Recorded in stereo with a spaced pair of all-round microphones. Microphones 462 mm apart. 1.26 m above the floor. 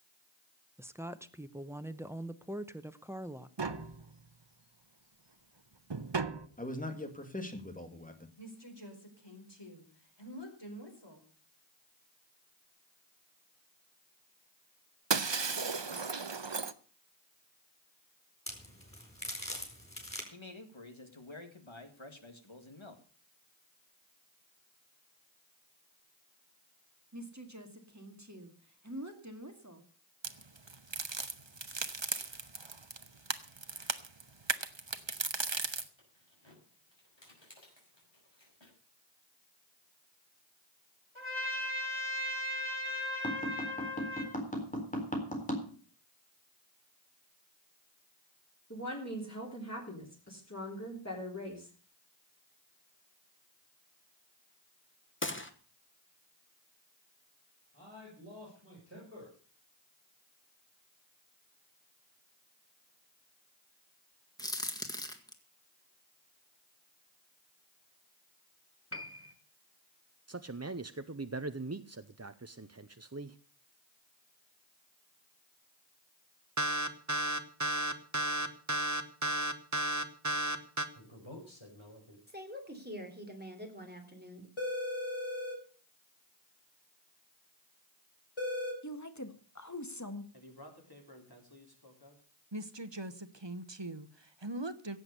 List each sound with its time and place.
0.8 s a woman speaking: 5° right (ahead or behind), 0.8 m
3.6 s tapping: 65° right (ahead or behind), 0.8 m
6.6 s a man speaking: 15° left (ahead or behind), 2 m
8.4 s a woman speaking: 60° left (ahead or behind), 4.5 m
15.1 s breaking glass: 65° right (ahead or behind), 0.7 m
18.5 s a crack: 15° left (ahead or behind), 4 m
20.3 s a man speaking: 80° left, 2 m
27.1 s a woman speaking: 35° right (ahead or behind), 2 m
30.2 s a crack: 70° right (ahead or behind), 1.0 m
36.0 s keys jangling: 70° left (ahead or behind), 5 m
41.1 s a trumpet: 85° left, 7.5 m
43.2 s tapping: 15° left (ahead or behind), 4 m
48.7 s a woman speaking: 35° left (ahead or behind), 3.5 m
55.2 s a gunshot: 25° left (ahead or behind), 1.3 m
57.7 s a man speaking: 30° right (ahead or behind), 6.5 m
64.4 s a crack: 10° left (ahead or behind), 1.7 m
68.9 s a piano: 30° left (ahead or behind), 1.1 m
70.3 s a man speaking: 35° right (ahead or behind), 0.6 m
76.6 s an alarm: 40° right (ahead or behind), 1.1 m
81.0 s a man speaking: 80° left, 5.5 m
82.3 s a woman speaking: 20° right (ahead or behind), 3.5 m
84.6 s a phone ringing: 80° left, 4.5 m
88.8 s a woman speaking: 35° left (ahead or behind), 1.7 m
90.3 s a man speaking: 50° left (ahead or behind), 4 m
92.5 s a woman speaking: 65° right (ahead or behind), 1.1 m